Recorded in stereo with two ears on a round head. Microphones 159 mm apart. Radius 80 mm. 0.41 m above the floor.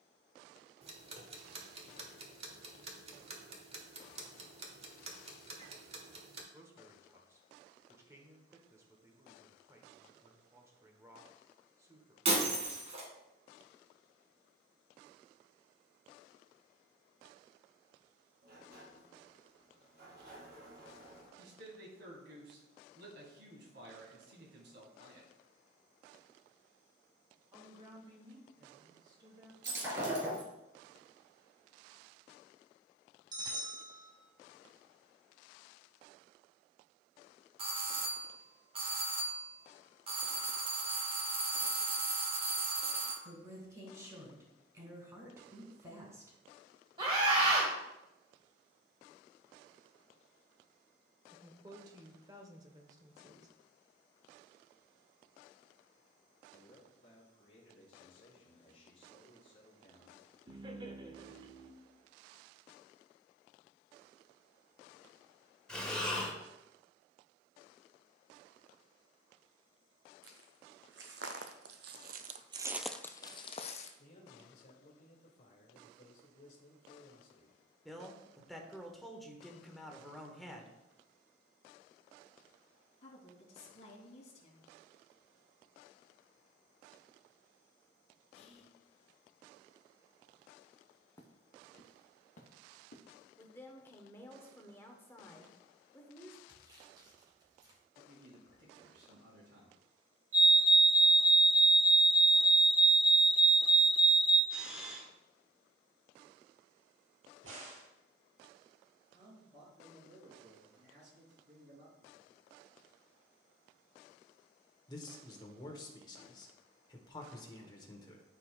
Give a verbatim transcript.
Rosemary cups, which gain in thickness when they lose in height when fostering rock, super. He spitted a third goose, lit a huge fire, and seated himself on it. On the ground beneath him stood their father. Her breath came short, and her heart beat fast. I can quote to you thousands of instances. The red cloud created a sensation as she slowly settled down. Bill, what that girl told you didn't come out of her own head. Probably the display amused him. With them came mails from the outside, with news. I'll give you the particulars some other time. This is the worst species. Hypocrisy enters into it.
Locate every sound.
0.8 s ticking: 35° right (ahead or behind), 1.3 m
6.5 s a man speaking: 15° right (ahead or behind), 1.4 m
12.2 s breaking glass: 35° right (ahead or behind), 2 m
18.4 s a sliding door: 60° right (ahead or behind), 3.5 m
21.4 s a man speaking: 65° right (ahead or behind), 2.5 m
27.5 s a woman speaking: 25° right (ahead or behind), 2.5 m
29.6 s breaking glass: 25° right (ahead or behind), 3.5 m
33.3 s a bell: 25° right (ahead or behind), 3 m
37.6 s a doorbell: 30° right (ahead or behind), 1.3 m
43.2 s a woman speaking: 15° right (ahead or behind), 3 m
47.0 s a scream: 30° right (ahead or behind), 1.6 m
51.3 s a woman speaking: 20° right (ahead or behind), 1.0 m
56.5 s a man speaking: 30° left (ahead or behind), 3.5 m
60.5 s laughter: 25° right (ahead or behind), 0.8 m
65.7 s breathing: 5° left (ahead or behind), 1.7 m
70.2 s footsteps: 75° right (ahead or behind), 1.9 m; by 73.9 s 40° left (ahead or behind), 1.1 m
74.0 s a man speaking: 45° left (ahead or behind), 1.7 m
77.8 s a man speaking: centre (ahead or behind), 1.2 m
83.0 s a woman speaking: 40° left (ahead or behind), 3 m
88.3 s whispering: 35° left (ahead or behind), 1.6 m
91.2 s footsteps: 20° left (ahead or behind), 1.9 m; by 93.0 s 55° left (ahead or behind), 2.5 m
93.4 s a woman speaking: 15° left (ahead or behind), 1.1 m
96.5 s sawing: 25° right (ahead or behind), 2.5 m
98.0 s a man speaking: 70° right (ahead or behind), 3.5 m
100.3 s a fire alarm: 50° right (ahead or behind), 3.5 m
104.5 s a camera shutter: 5° right (ahead or behind), 1.7 m
107.4 s a crack: 80° right, 4.5 m
109.1 s a man speaking: 45° right (ahead or behind), 4 m
114.9 s a man speaking: 25° left (ahead or behind), 1.5 m